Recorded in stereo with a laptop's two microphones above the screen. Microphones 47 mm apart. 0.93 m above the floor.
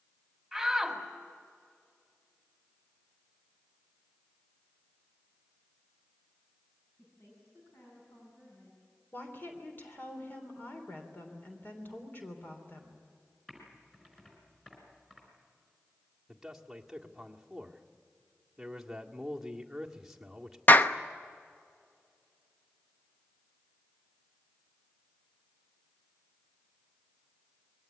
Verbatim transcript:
Ow! She placed the crown upon her head. Why can't you tell him I read them and then told you about them? The dust lay thick upon the floor. There was that moldy, earthy smell which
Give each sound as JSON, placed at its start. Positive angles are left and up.
{"t": 0.5, "sound": "a shout", "side_deg": -5, "distance_m": 2.5}
{"t": 7.0, "sound": "a woman speaking", "side_deg": 60, "distance_m": 7.0}
{"t": 9.1, "sound": "a woman speaking", "side_deg": 45, "distance_m": 3.0}
{"t": 13.5, "sound": "typing on a keyboard", "side_deg": 10, "distance_m": 4.5}
{"t": 16.3, "sound": "a man speaking", "side_deg": 0, "distance_m": 1.8}
{"t": 20.7, "sound": "a clap", "side_deg": 40, "distance_m": 0.8}